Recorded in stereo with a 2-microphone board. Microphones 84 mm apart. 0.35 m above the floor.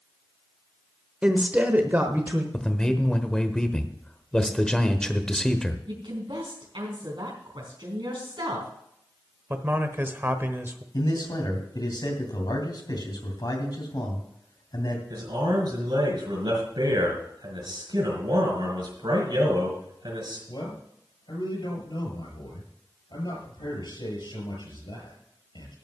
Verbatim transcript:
Instead, it got between... But the maiden went away weeping, lest the giant should have deceived her. You can best answer that question yourself. But Monica's happiness... In this letter, it is said that the largest fishes were five inches long, and that his arms and legs were left bare, and the skin of one arm was bright yellow, and the... Well, I really don't know, my boy. I'm not prepared to say so much as that.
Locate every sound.
1.2 s a woman speaking: 15° right (ahead or behind), 0.9 m; by 2.4 s 25° right (ahead or behind), 1.1 m
2.5 s a man speaking: 10° left (ahead or behind), 1.1 m
5.9 s a woman speaking: 70° right (ahead or behind), 4 m
9.5 s a man speaking: 25° right (ahead or behind), 1.0 m
10.9 s a man speaking: 55° left (ahead or behind), 2.5 m
15.1 s a man speaking: 60° right (ahead or behind), 5 m
20.5 s a man speaking: 70° left (ahead or behind), 5.5 m